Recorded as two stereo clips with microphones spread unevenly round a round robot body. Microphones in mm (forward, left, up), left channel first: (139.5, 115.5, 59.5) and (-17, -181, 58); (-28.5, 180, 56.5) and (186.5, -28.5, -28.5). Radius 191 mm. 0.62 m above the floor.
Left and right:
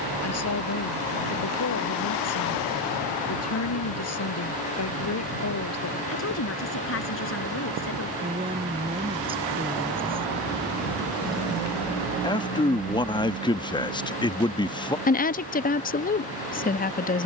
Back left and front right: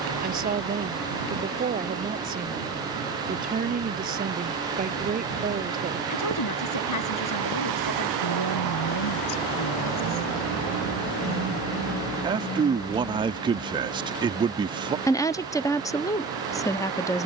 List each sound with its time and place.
0.2 s a woman speaking: 20° left
6.1 s a woman speaking: 120° left
8.2 s a woman speaking: 165° left
12.2 s a man speaking: 10° right
15.1 s a woman speaking: 35° left